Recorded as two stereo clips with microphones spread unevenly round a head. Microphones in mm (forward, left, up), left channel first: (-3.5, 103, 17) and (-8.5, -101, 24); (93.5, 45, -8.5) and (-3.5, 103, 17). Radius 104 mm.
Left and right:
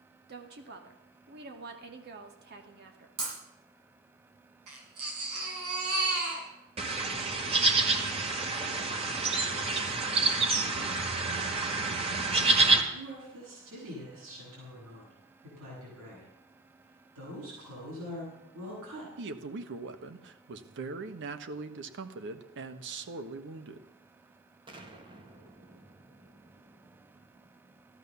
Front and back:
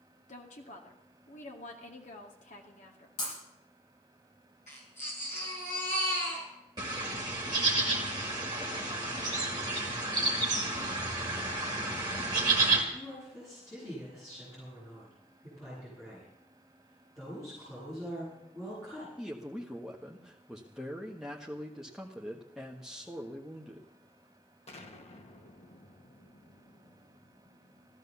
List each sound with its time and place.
0.3 s a woman speaking: 50° right, 2 m
3.2 s breaking glass: 50° right, 9.5 m
4.7 s a baby crying: 75° right, 5.5 m
6.8 s a bird: 150° right, 1.8 m
12.9 s a woman speaking: 110° right, 9.5 m
19.2 s a man speaking: 120° right, 1.4 m
24.7 s an explosion: 25° right, 1.9 m